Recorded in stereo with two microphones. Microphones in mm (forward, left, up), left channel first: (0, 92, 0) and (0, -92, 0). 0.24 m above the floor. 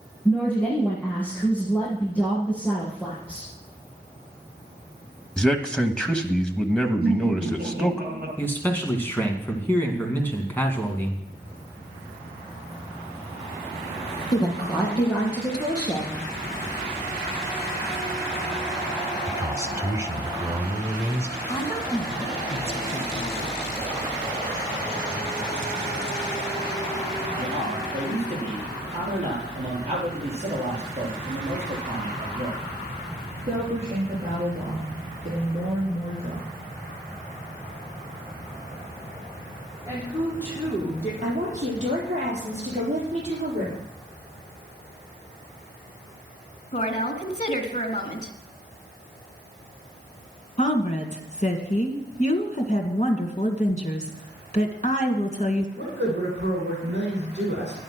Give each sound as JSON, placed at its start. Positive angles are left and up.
{"t": 0.2, "sound": "a woman speaking", "side_deg": 10, "distance_m": 9.0}
{"t": 5.4, "sound": "a man speaking", "side_deg": 5, "distance_m": 1.1}
{"t": 7.0, "sound": "laughter", "side_deg": -60, "distance_m": 3.5}
{"t": 8.4, "sound": "a man speaking", "side_deg": 10, "distance_m": 2.5}
{"t": 14.3, "sound": "a woman speaking", "side_deg": 20, "distance_m": 5.0}
{"t": 19.3, "sound": "a man speaking", "side_deg": -15, "distance_m": 1.0}
{"t": 21.5, "sound": "a woman speaking", "side_deg": 35, "distance_m": 2.0}
{"t": 27.4, "sound": "a man speaking", "side_deg": -35, "distance_m": 6.0}
{"t": 33.5, "sound": "a woman speaking", "side_deg": -35, "distance_m": 5.0}
{"t": 39.9, "sound": "a woman speaking", "side_deg": 10, "distance_m": 9.5}
{"t": 41.2, "sound": "a woman speaking", "side_deg": -40, "distance_m": 6.5}
{"t": 46.7, "sound": "a woman speaking", "side_deg": 45, "distance_m": 2.0}
{"t": 50.6, "sound": "a woman speaking", "side_deg": 40, "distance_m": 2.0}
{"t": 55.8, "sound": "a man speaking", "side_deg": -70, "distance_m": 7.5}